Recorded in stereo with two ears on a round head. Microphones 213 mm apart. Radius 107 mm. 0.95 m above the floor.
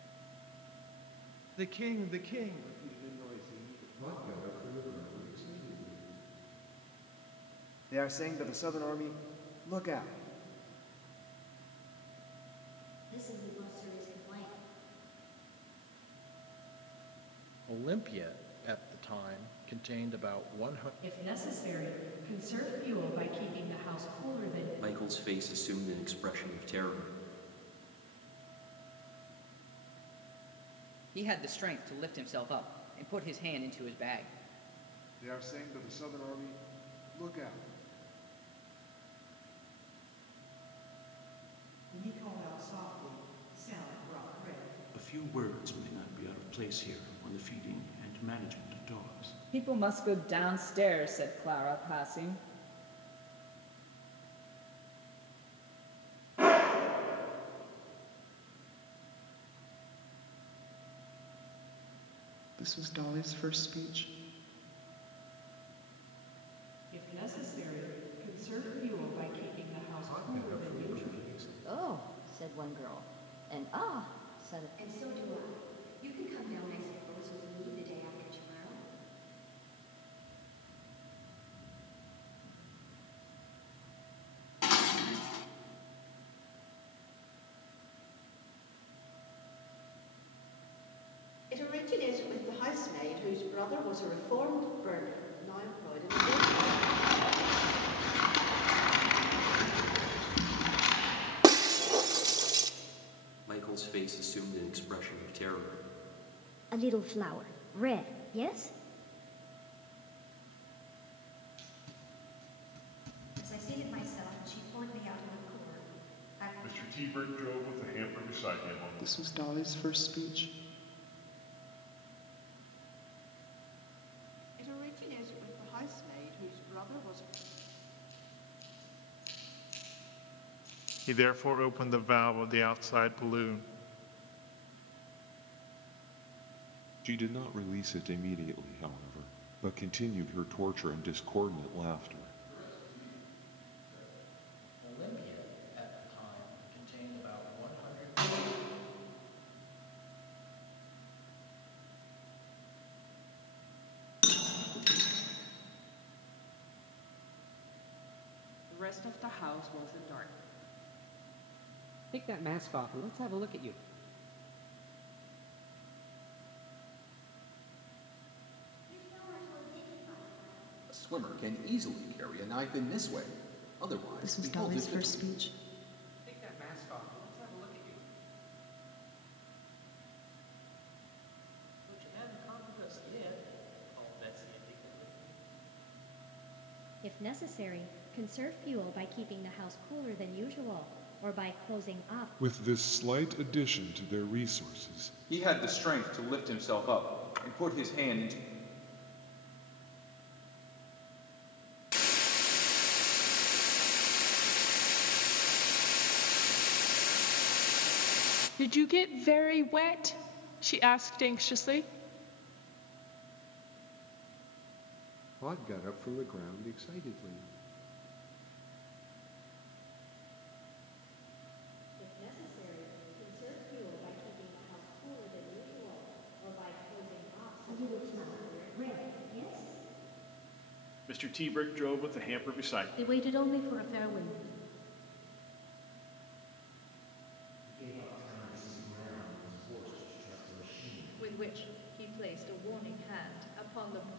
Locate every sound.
1.6 s a woman speaking: 45° right (ahead or behind), 0.8 m; by 3.9 s 20° right (ahead or behind), 2.5 m
4.0 s a man speaking: 40° right (ahead or behind), 9 m
7.9 s a man speaking: 10° left (ahead or behind), 1.7 m
13.1 s a woman speaking: 80° left, 9 m
17.7 s a man speaking: 45° right (ahead or behind), 0.7 m
21.0 s a woman speaking: 80° right, 6 m
24.8 s a man speaking: 50° right (ahead or behind), 1.9 m
31.1 s a man speaking: 35° right (ahead or behind), 1.0 m
35.2 s a man speaking: 5° left (ahead or behind), 2.5 m
41.9 s a man speaking: 30° right (ahead or behind), 8 m
44.9 s a man speaking: 55° left (ahead or behind), 2.5 m
49.5 s a woman speaking: 25° right (ahead or behind), 0.8 m
56.4 s a scream: 10° right (ahead or behind), 3 m
62.6 s a woman speaking: 50° right (ahead or behind), 1.5 m
66.9 s a woman speaking: 85° right, 7 m
70.1 s a man speaking: 80° right, 3.5 m
71.7 s a woman speaking: 20° right (ahead or behind), 1.1 m
74.8 s a woman speaking: 45° right (ahead or behind), 6.5 m
80.2 s breathing: 80° left, 8.5 m
84.6 s dishes clattering: 75° left (ahead or behind), 0.8 m
91.5 s a woman speaking: 35° left (ahead or behind), 4 m
96.1 s crumpling: 60° left (ahead or behind), 4.5 m
101.4 s breaking glass: 15° right (ahead or behind), 0.5 m
103.5 s a man speaking: 65° left (ahead or behind), 2.5 m
106.7 s a woman speaking: 5° right (ahead or behind), 1.0 m
111.6 s tape being pulled: 85° right, 5.5 m
113.4 s a woman speaking: 65° left (ahead or behind), 4.5 m
116.6 s a man speaking: 10° left (ahead or behind), 4 m
119.0 s a woman speaking: 20° left (ahead or behind), 1.6 m
124.6 s a woman speaking: 75° right (ahead or behind), 2 m
127.3 s scissors: 10° left (ahead or behind), 7 m
131.1 s a man speaking: 70° left (ahead or behind), 0.5 m
137.1 s a man speaking: 30° right (ahead or behind), 0.7 m
142.5 s a man speaking: 40° left (ahead or behind), 7.5 m
144.8 s a man speaking: 65° left (ahead or behind), 6 m
148.2 s a snare drum: 65° right (ahead or behind), 6 m
154.2 s a rattle: 40° left (ahead or behind), 3.5 m
158.7 s a woman speaking: 55° left (ahead or behind), 1.7 m
162.1 s a man speaking: 25° right (ahead or behind), 0.6 m
168.9 s a woman speaking: 10° left (ahead or behind), 6 m
170.9 s a man speaking: 20° right (ahead or behind), 2 m
174.2 s a woman speaking: 50° left (ahead or behind), 1.1 m
176.3 s a man speaking: 5° left (ahead or behind), 5 m
181.9 s a man speaking: 85° right, 4 m
187.0 s a woman speaking: 35° right (ahead or behind), 0.8 m
192.4 s a man speaking: 25° right (ahead or behind), 0.7 m
195.3 s a man speaking: 15° left (ahead or behind), 2.0 m
197.3 s a splash: 50° left (ahead or behind), 1.1 m
201.9 s a hiss: 40° left (ahead or behind), 0.6 m
208.6 s a woman speaking: 40° left (ahead or behind), 0.5 m
215.4 s a man speaking: 5° left (ahead or behind), 1.0 m
222.0 s a woman speaking: 35° left (ahead or behind), 3.5 m
227.7 s a woman speaking: 65° right (ahead or behind), 7 m
231.1 s a man speaking: centre (ahead or behind), 1.5 m
233.0 s a woman speaking: 60° left (ahead or behind), 2 m
237.7 s a man speaking: 25° right (ahead or behind), 7.5 m
241.2 s a woman speaking: 50° left (ahead or behind), 2.5 m